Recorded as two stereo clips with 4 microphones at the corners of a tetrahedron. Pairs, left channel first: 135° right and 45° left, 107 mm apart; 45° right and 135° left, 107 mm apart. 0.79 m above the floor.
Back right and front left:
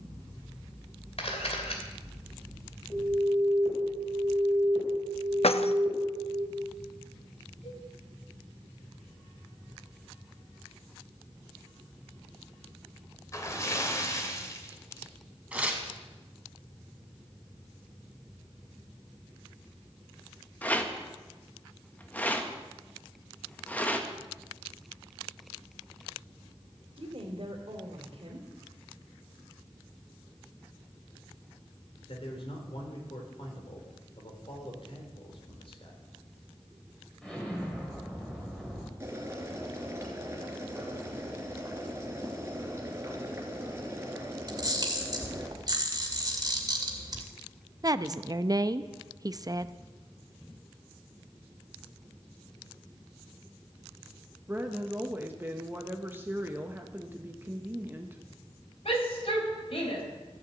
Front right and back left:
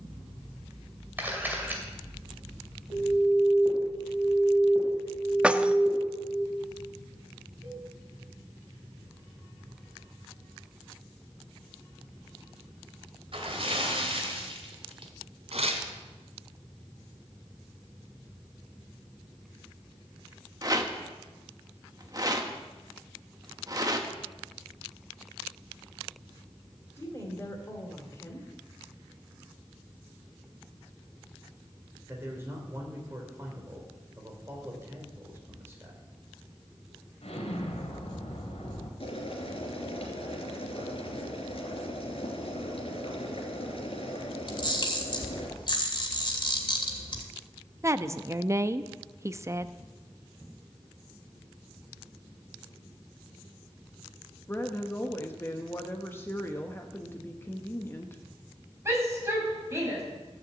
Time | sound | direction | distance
1.2 | a camera shutter | 155° right | 2.5 m
2.9 | an alarm | straight behind | 5 m
5.4 | keys jangling | 145° right | 0.6 m
7.6 | a cowbell | 150° right | 8 m
13.3 | a splash | 165° left | 1.9 m
15.5 | tearing paper | 125° left | 2 m
20.6 | a rattle | 160° left | 1.2 m
27.0 | a woman speaking | 20° left | 2.5 m
32.1 | a man speaking | 160° right | 3.5 m
37.2 | an explosion | 50° right | 3 m
39.0 | boiling | 20° right | 2.5 m
44.5 | a camera shutter | 5° right | 2 m
47.8 | a woman speaking | 85° left | 0.5 m
54.5 | a woman speaking | 5° right | 1.1 m
58.9 | a shout | 160° right | 4.5 m